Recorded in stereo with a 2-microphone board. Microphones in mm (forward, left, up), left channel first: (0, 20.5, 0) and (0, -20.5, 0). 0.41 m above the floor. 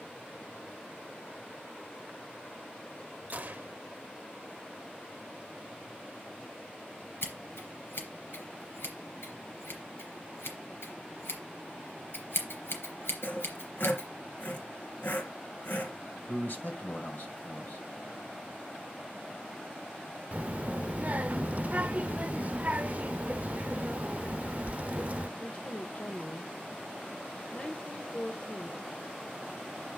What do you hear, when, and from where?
3.3 s a gunshot: 45° right (ahead or behind), 0.7 m
7.2 s scissors: 75° left (ahead or behind), 3.5 m
13.2 s sawing: 65° left (ahead or behind), 3 m
16.3 s a man speaking: 60° left (ahead or behind), 2.5 m
20.3 s a child speaking: 40° right (ahead or behind), 0.5 m
25.4 s a woman speaking: 40° left (ahead or behind), 1.0 m